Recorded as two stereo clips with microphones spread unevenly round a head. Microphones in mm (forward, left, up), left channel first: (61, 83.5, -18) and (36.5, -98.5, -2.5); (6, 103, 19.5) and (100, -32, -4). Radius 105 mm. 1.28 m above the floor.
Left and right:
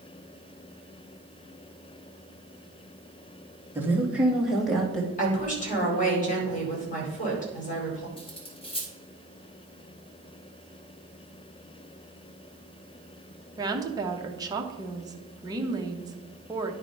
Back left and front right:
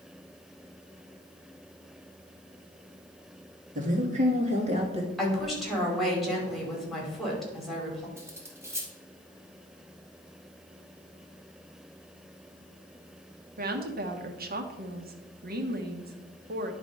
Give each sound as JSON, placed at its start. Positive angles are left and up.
{"t": 3.8, "sound": "a woman speaking", "azimuth_deg": -20, "distance_m": 2.5}
{"t": 5.2, "sound": "a woman speaking", "azimuth_deg": 35, "distance_m": 4.5}
{"t": 8.2, "sound": "cutlery clinking", "azimuth_deg": 20, "distance_m": 2.5}
{"t": 13.6, "sound": "a woman speaking", "azimuth_deg": -25, "distance_m": 1.5}